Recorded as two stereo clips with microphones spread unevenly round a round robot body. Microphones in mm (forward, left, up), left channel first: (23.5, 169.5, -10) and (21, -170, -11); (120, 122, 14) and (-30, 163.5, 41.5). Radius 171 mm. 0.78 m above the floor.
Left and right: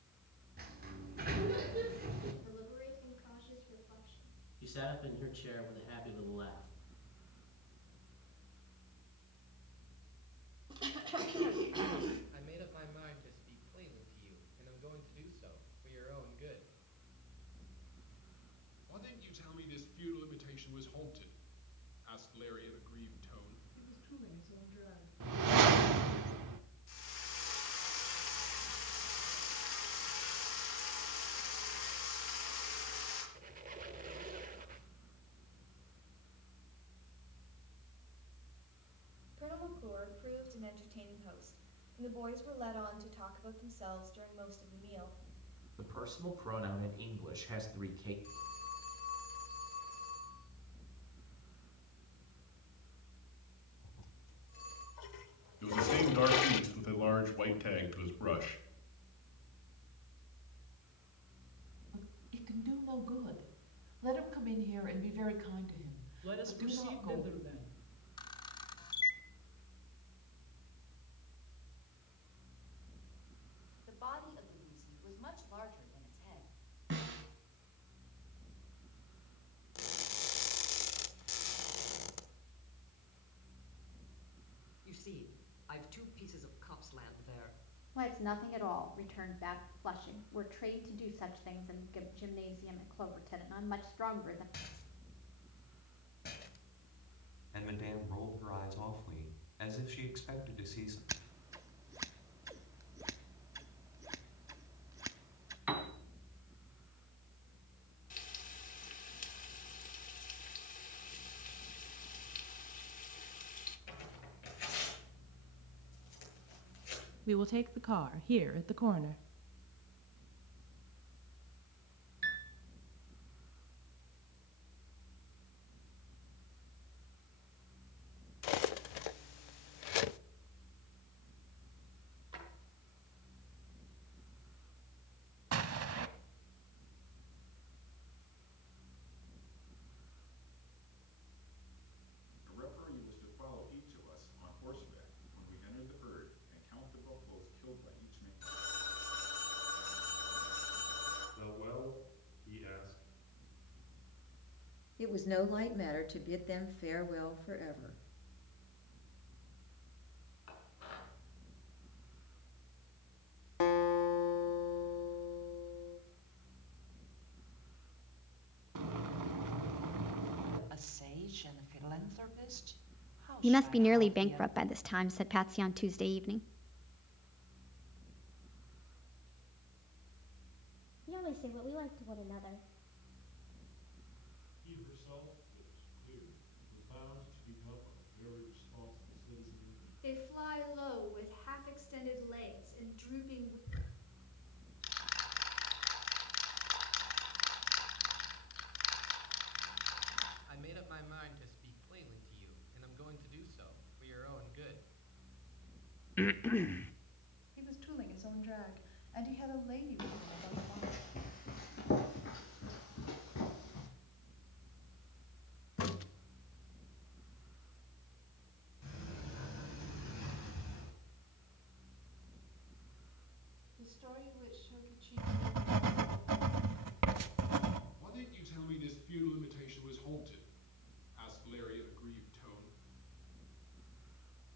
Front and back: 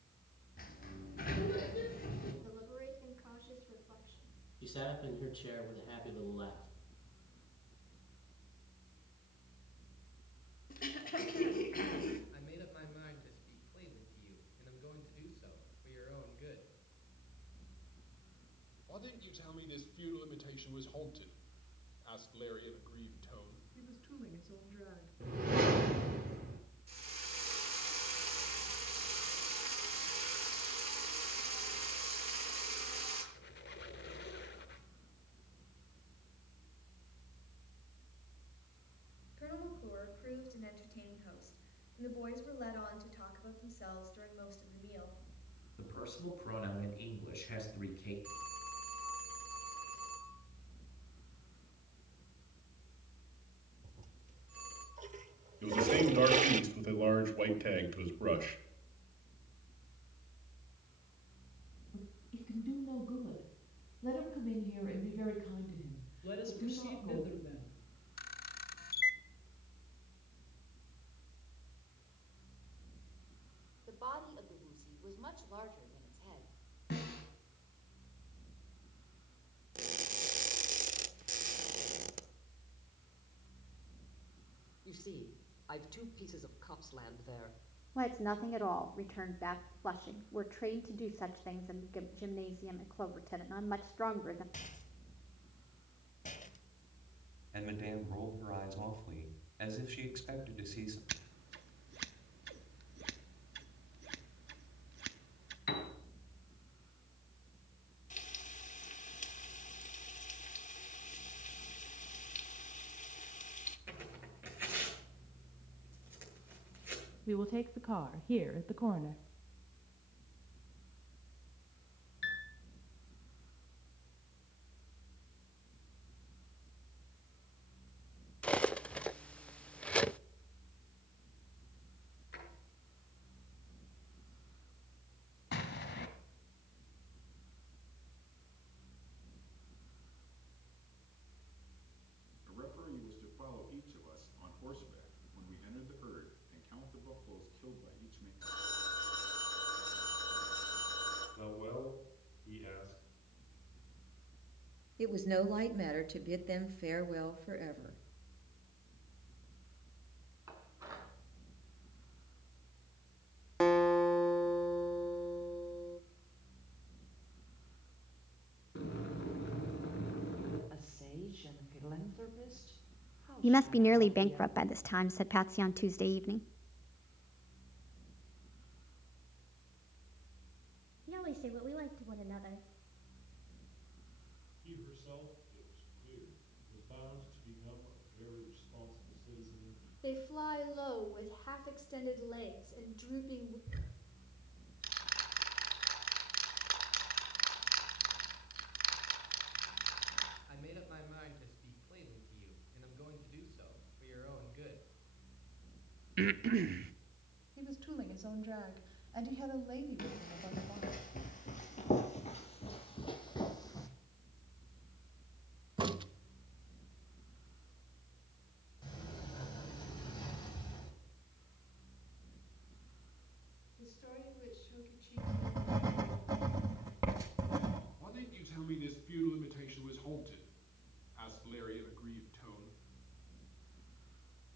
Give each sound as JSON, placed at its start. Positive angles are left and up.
{"t": 0.6, "sound": "a sliding door", "azimuth_deg": -30, "distance_m": 3.0}
{"t": 2.4, "sound": "a woman speaking", "azimuth_deg": 90, "distance_m": 8.0}
{"t": 4.6, "sound": "a man speaking", "azimuth_deg": 45, "distance_m": 7.0}
{"t": 10.7, "sound": "throat clearing", "azimuth_deg": -15, "distance_m": 3.0}
{"t": 12.3, "sound": "a man speaking", "azimuth_deg": -25, "distance_m": 3.0}
{"t": 18.9, "sound": "a man speaking", "azimuth_deg": 45, "distance_m": 3.5}
{"t": 23.8, "sound": "a woman speaking", "azimuth_deg": 75, "distance_m": 10.0}
{"t": 25.2, "sound": "a whoosh", "azimuth_deg": -130, "distance_m": 1.2}
{"t": 26.9, "sound": "a drill", "azimuth_deg": 115, "distance_m": 7.0}
{"t": 33.3, "sound": "a squeak", "azimuth_deg": -25, "distance_m": 1.2}
{"t": 39.4, "sound": "a woman speaking", "azimuth_deg": -15, "distance_m": 4.0}
{"t": 45.8, "sound": "a man speaking", "azimuth_deg": -10, "distance_m": 6.5}
{"t": 48.2, "sound": "a phone ringing", "azimuth_deg": 80, "distance_m": 9.0}
{"t": 53.8, "sound": "a toilet flushing", "azimuth_deg": 125, "distance_m": 1.2}
{"t": 55.6, "sound": "a man speaking", "azimuth_deg": 135, "distance_m": 4.0}
{"t": 61.9, "sound": "a woman speaking", "azimuth_deg": -80, "distance_m": 5.5}
{"t": 66.2, "sound": "a woman speaking", "azimuth_deg": -35, "distance_m": 4.0}
{"t": 68.2, "sound": "a camera shutter", "azimuth_deg": 10, "distance_m": 0.8}
{"t": 73.9, "sound": "a woman speaking", "azimuth_deg": 105, "distance_m": 4.0}
{"t": 76.9, "sound": "a snare drum", "azimuth_deg": -35, "distance_m": 4.5}
{"t": 79.8, "sound": "crushing", "azimuth_deg": 130, "distance_m": 1.2}
{"t": 84.8, "sound": "a man speaking", "azimuth_deg": 45, "distance_m": 3.0}
{"t": 88.0, "sound": "a woman speaking", "azimuth_deg": 55, "distance_m": 1.7}
{"t": 94.5, "sound": "a rattle", "azimuth_deg": 25, "distance_m": 1.7}
{"t": 97.5, "sound": "a man speaking", "azimuth_deg": 130, "distance_m": 4.5}
{"t": 101.1, "sound": "scissors", "azimuth_deg": -170, "distance_m": 0.5}
{"t": 105.7, "sound": "a piano", "azimuth_deg": -5, "distance_m": 3.0}
{"t": 108.1, "sound": "frying", "azimuth_deg": 20, "distance_m": 1.6}
{"t": 113.9, "sound": "tearing paper", "azimuth_deg": 85, "distance_m": 10.0}
{"t": 117.3, "sound": "a woman speaking", "azimuth_deg": -105, "distance_m": 0.5}
{"t": 122.2, "sound": "a piano", "azimuth_deg": -25, "distance_m": 4.0}
{"t": 128.4, "sound": "cutlery clinking", "azimuth_deg": 70, "distance_m": 0.5}
{"t": 132.3, "sound": "a drawer", "azimuth_deg": -15, "distance_m": 6.5}
{"t": 135.5, "sound": "an explosion", "azimuth_deg": -45, "distance_m": 1.1}
{"t": 142.5, "sound": "a man speaking", "azimuth_deg": 110, "distance_m": 9.5}
{"t": 148.4, "sound": "a phone ringing", "azimuth_deg": 50, "distance_m": 6.5}
{"t": 151.4, "sound": "a man speaking", "azimuth_deg": 25, "distance_m": 7.0}
{"t": 155.0, "sound": "a woman speaking", "azimuth_deg": 145, "distance_m": 1.5}
{"t": 160.5, "sound": "dishes clattering", "azimuth_deg": 95, "distance_m": 6.5}
{"t": 163.6, "sound": "a guitar", "azimuth_deg": 65, "distance_m": 1.4}
{"t": 168.8, "sound": "boiling", "azimuth_deg": -60, "distance_m": 1.7}
{"t": 170.7, "sound": "a woman speaking", "azimuth_deg": -105, "distance_m": 2.0}
{"t": 173.4, "sound": "a woman speaking", "azimuth_deg": -5, "distance_m": 0.5}
{"t": 181.1, "sound": "a woman speaking", "azimuth_deg": 165, "distance_m": 1.4}
{"t": 184.6, "sound": "a man speaking", "azimuth_deg": 125, "distance_m": 7.0}
{"t": 190.0, "sound": "a woman speaking", "azimuth_deg": 45, "distance_m": 3.0}
{"t": 193.7, "sound": "ticking", "azimuth_deg": 145, "distance_m": 4.0}
{"t": 200.5, "sound": "a man speaking", "azimuth_deg": -145, "distance_m": 2.5}
{"t": 206.2, "sound": "breathing", "azimuth_deg": 175, "distance_m": 0.6}
{"t": 207.6, "sound": "a woman speaking", "azimuth_deg": 100, "distance_m": 4.5}
{"t": 210.0, "sound": "running footsteps", "azimuth_deg": 10, "distance_m": 4.0}
{"t": 215.8, "sound": "a crack", "azimuth_deg": 105, "distance_m": 1.0}
{"t": 218.8, "sound": "a sliding door", "azimuth_deg": 45, "distance_m": 5.0}
{"t": 223.8, "sound": "a woman speaking", "azimuth_deg": -15, "distance_m": 6.5}
{"t": 225.2, "sound": "writing", "azimuth_deg": -120, "distance_m": 1.2}
{"t": 228.0, "sound": "a man speaking", "azimuth_deg": 60, "distance_m": 7.5}